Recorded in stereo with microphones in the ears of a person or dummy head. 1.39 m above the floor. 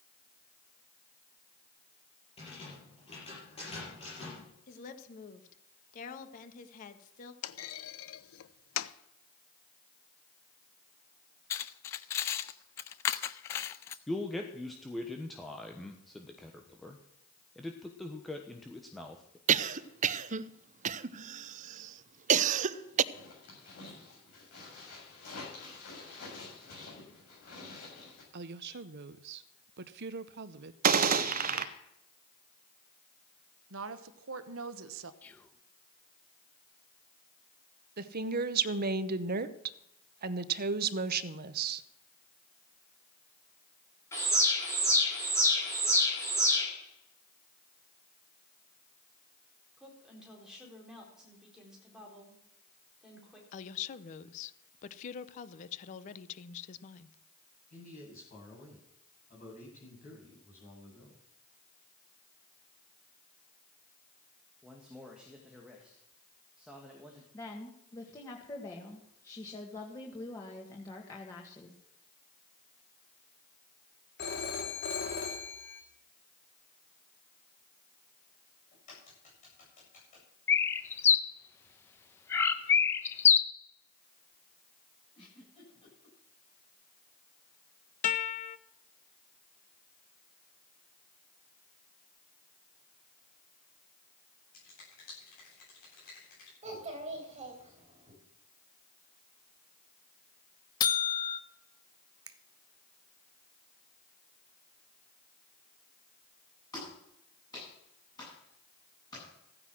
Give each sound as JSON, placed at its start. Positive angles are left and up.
{"t": 2.4, "sound": "a rattle", "side_deg": 40, "distance_m": 6.5}
{"t": 4.7, "sound": "a woman speaking", "side_deg": 45, "distance_m": 1.5}
{"t": 7.4, "sound": "a clunk", "side_deg": 80, "distance_m": 0.7}
{"t": 11.5, "sound": "cutlery clinking", "side_deg": 20, "distance_m": 0.6}
{"t": 14.1, "sound": "a man speaking", "side_deg": 5, "distance_m": 1.2}
{"t": 19.5, "sound": "a cough", "side_deg": -45, "distance_m": 0.8}
{"t": 23.1, "sound": "a zipper", "side_deg": 65, "distance_m": 7.5}
{"t": 28.3, "sound": "a woman speaking", "side_deg": -65, "distance_m": 0.7}
{"t": 30.8, "sound": "a gunshot", "side_deg": -40, "distance_m": 0.6}
{"t": 33.7, "sound": "a woman speaking", "side_deg": -80, "distance_m": 1.2}
{"t": 35.2, "sound": "whispering", "side_deg": 10, "distance_m": 1.0}
{"t": 38.0, "sound": "a woman speaking", "side_deg": -55, "distance_m": 0.9}
{"t": 44.1, "sound": "an alarm", "side_deg": 20, "distance_m": 4.5}
{"t": 49.8, "sound": "a woman speaking", "side_deg": 5, "distance_m": 4.5}
{"t": 53.5, "sound": "a woman speaking", "side_deg": 45, "distance_m": 1.0}
{"t": 57.7, "sound": "a man speaking", "side_deg": 55, "distance_m": 8.5}
{"t": 64.6, "sound": "a man speaking", "side_deg": 0, "distance_m": 2.0}
{"t": 67.3, "sound": "a woman speaking", "side_deg": 20, "distance_m": 1.9}
{"t": 74.2, "sound": "a phone ringing", "side_deg": 60, "distance_m": 2.5}
{"t": 78.7, "sound": "a crack", "side_deg": 45, "distance_m": 8.5}
{"t": 80.5, "sound": "a bird", "side_deg": 15, "distance_m": 1.1}
{"t": 85.1, "sound": "a giggle", "side_deg": 40, "distance_m": 9.5}
{"t": 88.0, "sound": "a guitar", "side_deg": 45, "distance_m": 0.6}
{"t": 94.5, "sound": "a finger snap", "side_deg": 55, "distance_m": 10.0}
{"t": 96.6, "sound": "a child speaking", "side_deg": -30, "distance_m": 4.0}
{"t": 100.8, "sound": "a buzzer", "side_deg": 20, "distance_m": 1.4}
{"t": 102.3, "sound": "a finger snap", "side_deg": -15, "distance_m": 0.7}
{"t": 106.7, "sound": "a clap", "side_deg": 30, "distance_m": 9.5}